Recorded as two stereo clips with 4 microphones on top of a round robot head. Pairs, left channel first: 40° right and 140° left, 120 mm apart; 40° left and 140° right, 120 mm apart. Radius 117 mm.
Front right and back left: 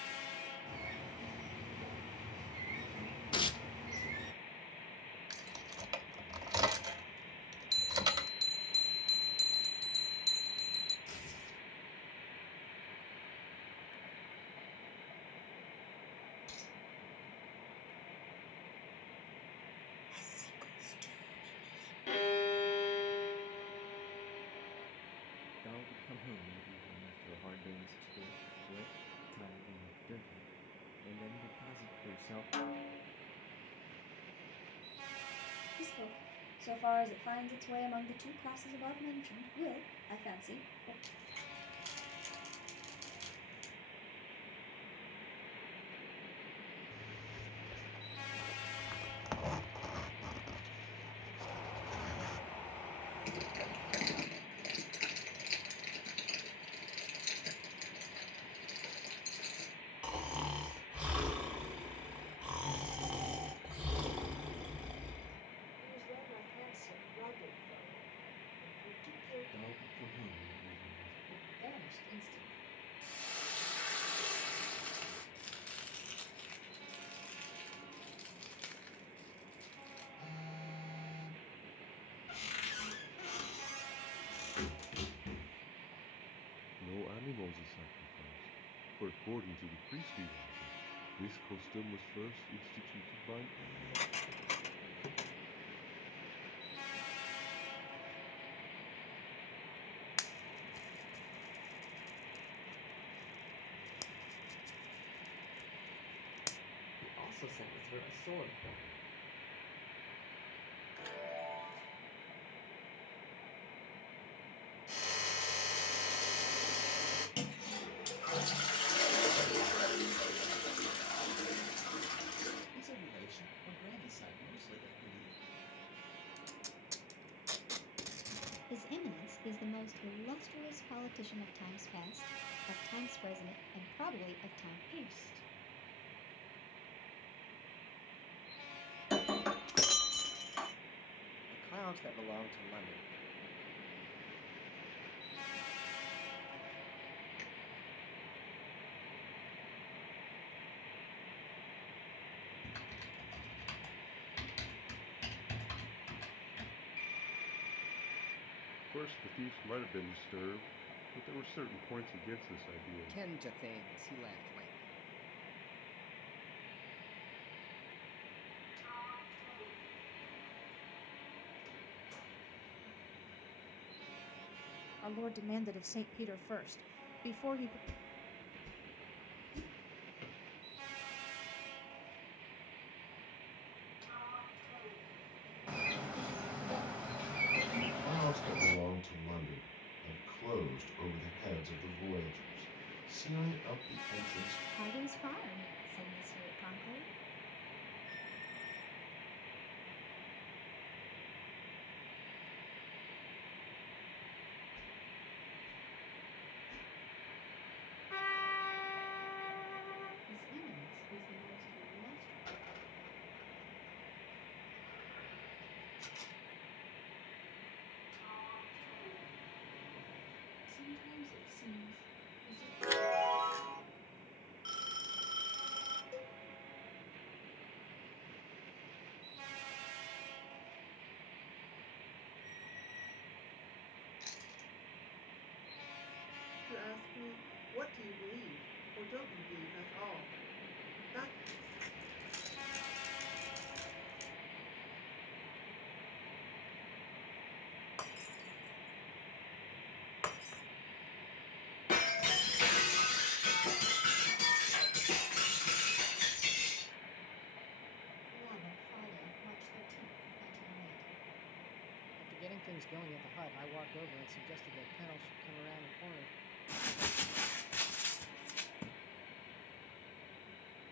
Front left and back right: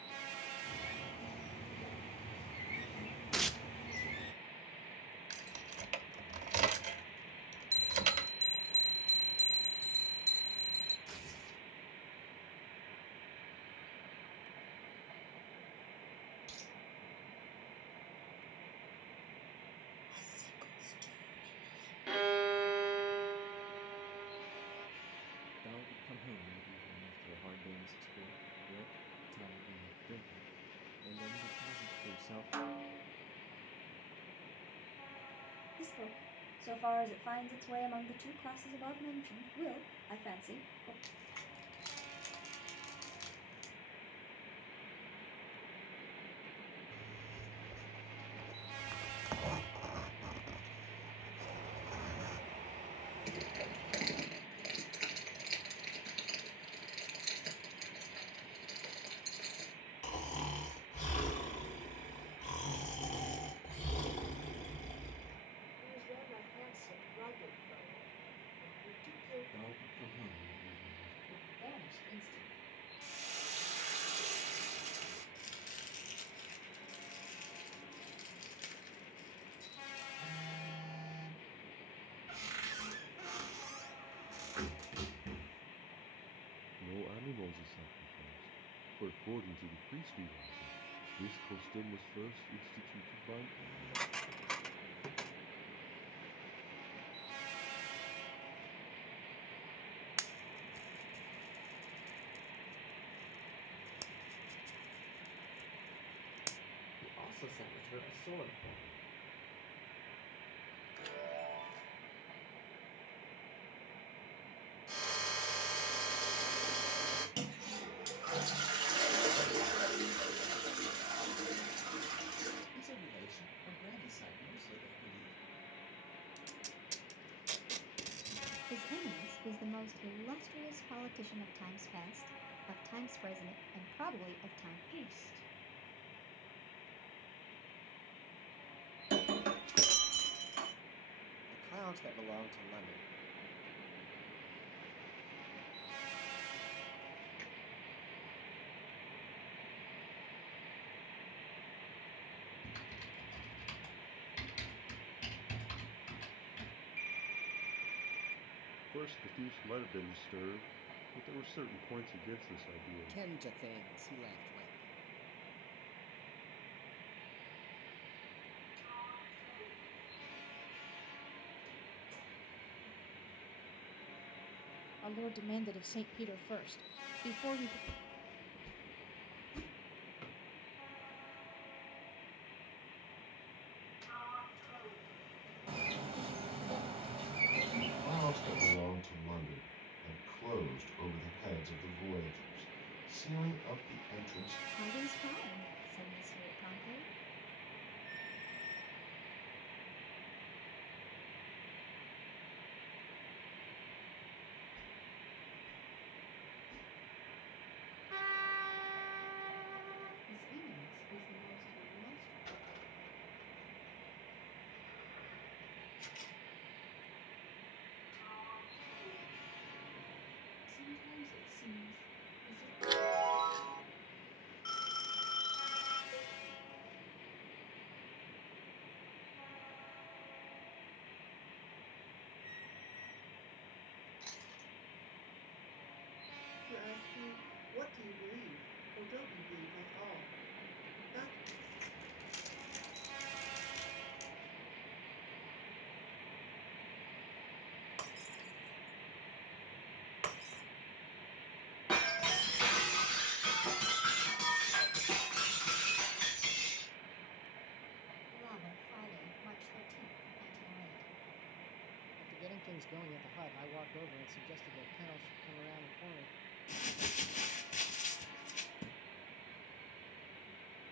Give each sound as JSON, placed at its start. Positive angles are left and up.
{"t": 0.7, "sound": "a bird", "azimuth_deg": 80, "distance_m": 1.0}
{"t": 3.3, "sound": "tearing paper", "azimuth_deg": -50, "distance_m": 1.1}
{"t": 5.3, "sound": "keys jangling", "azimuth_deg": -160, "distance_m": 0.8}
{"t": 7.7, "sound": "a bell", "azimuth_deg": 165, "distance_m": 1.3}
{"t": 11.1, "sound": "tearing paper", "azimuth_deg": -50, "distance_m": 1.8}
{"t": 16.5, "sound": "a dropped coin", "azimuth_deg": -110, "distance_m": 1.6}
{"t": 20.1, "sound": "whispering", "azimuth_deg": -140, "distance_m": 0.8}
{"t": 22.1, "sound": "a violin", "azimuth_deg": -55, "distance_m": 1.6}
{"t": 25.6, "sound": "a man speaking", "azimuth_deg": -100, "distance_m": 0.8}
{"t": 32.5, "sound": "a snare drum", "azimuth_deg": -70, "distance_m": 0.6}
{"t": 35.8, "sound": "a woman speaking", "azimuth_deg": -35, "distance_m": 1.8}
{"t": 41.0, "sound": "a crack", "azimuth_deg": 95, "distance_m": 1.3}
{"t": 46.9, "sound": "a zipper", "azimuth_deg": -120, "distance_m": 0.9}
{"t": 51.4, "sound": "a bird", "azimuth_deg": -110, "distance_m": 2.0}
{"t": 53.3, "sound": "crushing", "azimuth_deg": -55, "distance_m": 2.5}
{"t": 60.0, "sound": "snoring", "azimuth_deg": 60, "distance_m": 1.6}
{"t": 65.8, "sound": "a woman speaking", "azimuth_deg": -65, "distance_m": 2.5}
{"t": 69.5, "sound": "a man speaking", "azimuth_deg": -30, "distance_m": 2.0}
{"t": 71.3, "sound": "a woman speaking", "azimuth_deg": -45, "distance_m": 2.5}
{"t": 73.0, "sound": "frying", "azimuth_deg": -115, "distance_m": 1.6}
{"t": 75.3, "sound": "chopping", "azimuth_deg": 40, "distance_m": 0.9}
{"t": 80.2, "sound": "a phone buzzing", "azimuth_deg": -85, "distance_m": 2.0}
{"t": 82.3, "sound": "a cupboard door", "azimuth_deg": -75, "distance_m": 1.0}
{"t": 86.8, "sound": "a man speaking", "azimuth_deg": -120, "distance_m": 0.6}
{"t": 93.6, "sound": "dishes clattering", "azimuth_deg": -45, "distance_m": 0.6}
{"t": 100.2, "sound": "a pop", "azimuth_deg": -85, "distance_m": 0.6}
{"t": 107.0, "sound": "a man speaking", "azimuth_deg": -10, "distance_m": 2.0}
{"t": 108.6, "sound": "a thud", "azimuth_deg": 40, "distance_m": 1.1}
{"t": 111.0, "sound": "a chime", "azimuth_deg": -150, "distance_m": 1.1}
{"t": 114.9, "sound": "a drill", "azimuth_deg": -45, "distance_m": 3.0}
{"t": 117.4, "sound": "a toilet flushing", "azimuth_deg": -85, "distance_m": 0.7}
{"t": 122.8, "sound": "a man speaking", "azimuth_deg": -25, "distance_m": 1.8}
{"t": 126.4, "sound": "tape being pulled", "azimuth_deg": -150, "distance_m": 0.9}
{"t": 128.7, "sound": "a woman speaking", "azimuth_deg": -70, "distance_m": 1.1}
{"t": 134.9, "sound": "a woman speaking", "azimuth_deg": 45, "distance_m": 1.6}
{"t": 139.1, "sound": "breaking glass", "azimuth_deg": -130, "distance_m": 0.6}
{"t": 141.5, "sound": "a man speaking", "azimuth_deg": -110, "distance_m": 0.9}
{"t": 147.4, "sound": "a finger snap", "azimuth_deg": -35, "distance_m": 3.0}
{"t": 152.6, "sound": "typing on a keyboard", "azimuth_deg": 30, "distance_m": 3.0}
{"t": 157.0, "sound": "a phone ringing", "azimuth_deg": 10, "distance_m": 2.0}
{"t": 158.9, "sound": "a man speaking", "azimuth_deg": -115, "distance_m": 0.6}
{"t": 163.1, "sound": "a man speaking", "azimuth_deg": -140, "distance_m": 0.6}
{"t": 168.8, "sound": "a sliding door", "azimuth_deg": -125, "distance_m": 1.3}
{"t": 175.0, "sound": "a woman speaking", "azimuth_deg": 20, "distance_m": 0.6}
{"t": 177.9, "sound": "a whoosh", "azimuth_deg": 120, "distance_m": 0.6}
{"t": 180.2, "sound": "a drawer", "azimuth_deg": -50, "distance_m": 2.5}
{"t": 184.0, "sound": "a sliding door", "azimuth_deg": 125, "distance_m": 1.0}
{"t": 185.7, "sound": "a bird", "azimuth_deg": -145, "distance_m": 1.5}
{"t": 187.8, "sound": "a man speaking", "azimuth_deg": 5, "distance_m": 3.5}
{"t": 194.8, "sound": "a woman speaking", "azimuth_deg": 35, "distance_m": 1.5}
{"t": 198.0, "sound": "a squeak", "azimuth_deg": 60, "distance_m": 1.9}
{"t": 204.8, "sound": "a whoosh", "azimuth_deg": -65, "distance_m": 2.5}
{"t": 208.1, "sound": "a trumpet", "azimuth_deg": -95, "distance_m": 1.1}
{"t": 210.3, "sound": "a woman speaking", "azimuth_deg": 40, "distance_m": 1.7}
{"t": 212.4, "sound": "a dropped coin", "azimuth_deg": 10, "distance_m": 3.5}
{"t": 216.0, "sound": "a camera shutter", "azimuth_deg": 25, "distance_m": 1.4}
{"t": 218.1, "sound": "a sliding door", "azimuth_deg": -45, "distance_m": 2.0}
{"t": 220.7, "sound": "a woman speaking", "azimuth_deg": 5, "distance_m": 3.5}
{"t": 222.8, "sound": "a chime", "azimuth_deg": -165, "distance_m": 0.9}
{"t": 224.7, "sound": "a phone ringing", "azimuth_deg": 95, "distance_m": 0.9}
{"t": 226.1, "sound": "a cowbell", "azimuth_deg": 35, "distance_m": 2.5}
{"t": 232.4, "sound": "a squeak", "azimuth_deg": -10, "distance_m": 3.0}
{"t": 234.2, "sound": "chewing", "azimuth_deg": -40, "distance_m": 1.3}
{"t": 236.7, "sound": "a woman speaking", "azimuth_deg": -135, "distance_m": 2.0}
{"t": 241.5, "sound": "a crack", "azimuth_deg": 70, "distance_m": 2.0}
{"t": 248.0, "sound": "breaking glass", "azimuth_deg": -110, "distance_m": 1.5}
{"t": 251.9, "sound": "breaking glass", "azimuth_deg": -45, "distance_m": 2.5}
{"t": 258.3, "sound": "a woman speaking", "azimuth_deg": -55, "distance_m": 3.5}
{"t": 262.2, "sound": "a man speaking", "azimuth_deg": -120, "distance_m": 0.7}
{"t": 266.7, "sound": "crumpling", "azimuth_deg": 35, "distance_m": 0.9}